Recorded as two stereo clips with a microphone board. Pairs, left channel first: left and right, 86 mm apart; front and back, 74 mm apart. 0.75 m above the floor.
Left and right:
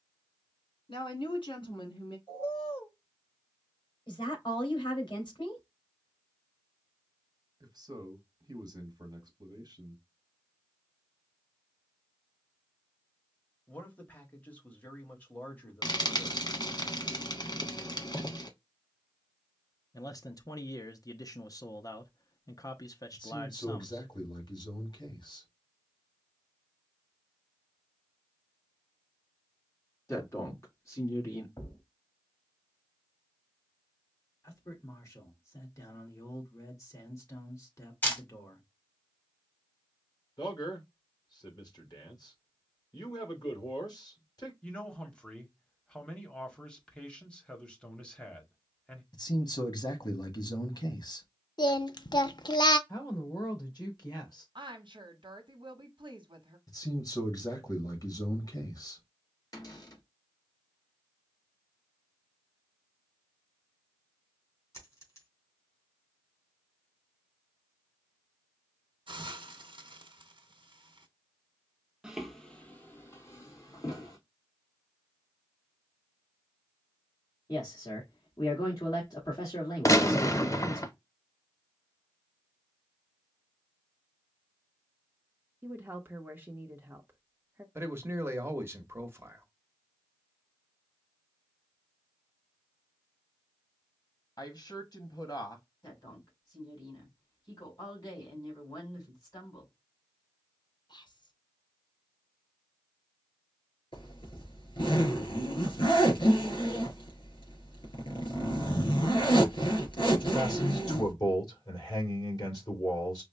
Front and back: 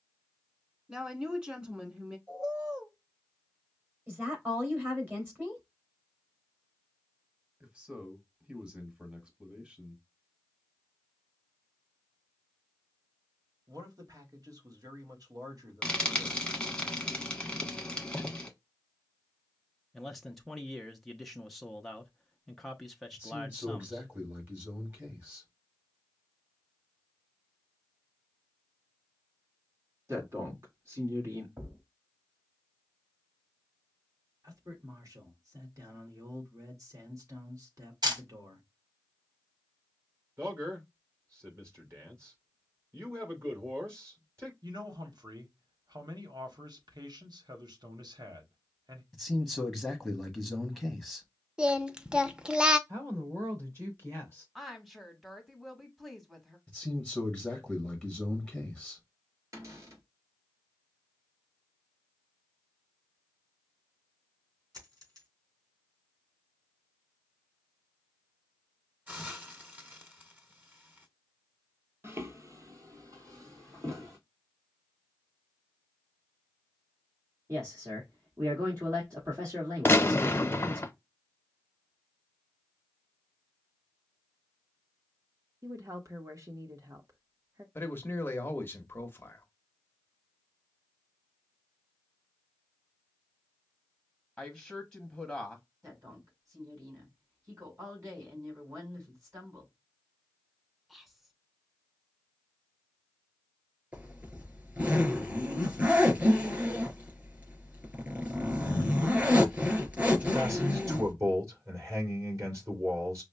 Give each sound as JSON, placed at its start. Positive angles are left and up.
{"t": 0.9, "sound": "a woman speaking", "azimuth_deg": 105, "distance_m": 1.9}
{"t": 2.3, "sound": "a bird", "azimuth_deg": 130, "distance_m": 3.5}
{"t": 4.1, "sound": "a woman speaking", "azimuth_deg": 120, "distance_m": 2.5}
{"t": 7.6, "sound": "a man speaking", "azimuth_deg": -110, "distance_m": 1.4}
{"t": 13.7, "sound": "a man speaking", "azimuth_deg": 160, "distance_m": 1.5}
{"t": 15.8, "sound": "frying", "azimuth_deg": 75, "distance_m": 1.2}
{"t": 19.9, "sound": "a man speaking", "azimuth_deg": 85, "distance_m": 0.6}
{"t": 23.1, "sound": "a man speaking", "azimuth_deg": 120, "distance_m": 2.5}
{"t": 30.1, "sound": "a woman speaking", "azimuth_deg": 140, "distance_m": 1.7}
{"t": 31.6, "sound": "a thud", "azimuth_deg": 130, "distance_m": 1.5}
{"t": 34.4, "sound": "a man speaking", "azimuth_deg": 145, "distance_m": 1.9}
{"t": 38.0, "sound": "a camera shutter", "azimuth_deg": 160, "distance_m": 1.5}
{"t": 40.4, "sound": "a man speaking", "azimuth_deg": 130, "distance_m": 2.5}
{"t": 44.6, "sound": "a man speaking", "azimuth_deg": 170, "distance_m": 1.3}
{"t": 49.1, "sound": "a man speaking", "azimuth_deg": 95, "distance_m": 1.5}
{"t": 51.6, "sound": "singing", "azimuth_deg": 105, "distance_m": 0.5}
{"t": 52.9, "sound": "a woman speaking", "azimuth_deg": 130, "distance_m": 3.0}
{"t": 54.5, "sound": "a woman speaking", "azimuth_deg": -90, "distance_m": 1.2}
{"t": 56.7, "sound": "a man speaking", "azimuth_deg": 95, "distance_m": 1.4}
{"t": 59.5, "sound": "a cupboard door", "azimuth_deg": 135, "distance_m": 1.8}
{"t": 64.7, "sound": "a dropped coin", "azimuth_deg": 145, "distance_m": 3.0}
{"t": 69.1, "sound": "a hiss", "azimuth_deg": -110, "distance_m": 1.1}
{"t": 72.0, "sound": "footsteps", "azimuth_deg": -160, "distance_m": 0.8}
{"t": 77.5, "sound": "a man speaking", "azimuth_deg": 135, "distance_m": 1.5}
{"t": 79.8, "sound": "a gunshot", "azimuth_deg": 50, "distance_m": 0.7}
{"t": 85.6, "sound": "a woman speaking", "azimuth_deg": -150, "distance_m": 0.8}
{"t": 87.8, "sound": "a man speaking", "azimuth_deg": -45, "distance_m": 1.1}
{"t": 94.4, "sound": "a woman speaking", "azimuth_deg": 90, "distance_m": 1.4}
{"t": 95.8, "sound": "a woman speaking", "azimuth_deg": 135, "distance_m": 3.5}
{"t": 100.9, "sound": "whispering", "azimuth_deg": 90, "distance_m": 1.0}
{"t": 103.9, "sound": "a zipper", "azimuth_deg": 115, "distance_m": 3.0}
{"t": 110.3, "sound": "a man speaking", "azimuth_deg": 130, "distance_m": 2.5}